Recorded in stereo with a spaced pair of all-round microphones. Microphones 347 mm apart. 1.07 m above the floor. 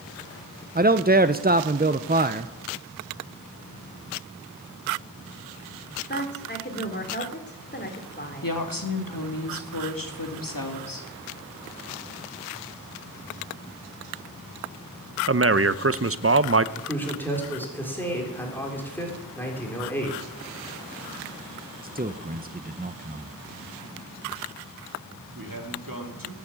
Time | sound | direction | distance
0.8 | a man speaking | 25° right (ahead or behind) | 0.5 m
6.1 | a woman speaking | 30° left (ahead or behind) | 2.5 m
8.4 | a woman speaking | 70° left (ahead or behind) | 2.5 m
15.3 | a man speaking | 40° right (ahead or behind) | 0.6 m
16.8 | a man speaking | 5° left (ahead or behind) | 4 m
21.8 | a man speaking | 25° right (ahead or behind) | 0.7 m
25.4 | a man speaking | 70° right (ahead or behind) | 2.5 m